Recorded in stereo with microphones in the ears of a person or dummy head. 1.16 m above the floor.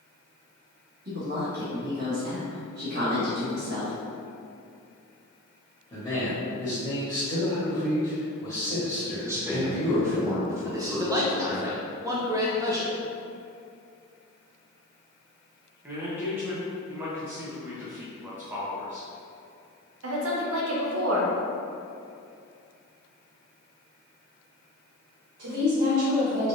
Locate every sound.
1.1 s a woman speaking: 50° right (ahead or behind), 1.6 m
5.9 s a man speaking: 20° left (ahead or behind), 1.5 m
9.2 s a man speaking: 15° right (ahead or behind), 1.8 m
10.7 s a man speaking: 15° right (ahead or behind), 0.7 m
15.8 s a man speaking: 10° right (ahead or behind), 0.8 m
20.0 s a woman speaking: 80° right, 0.9 m
25.4 s a woman speaking: 55° right (ahead or behind), 1.5 m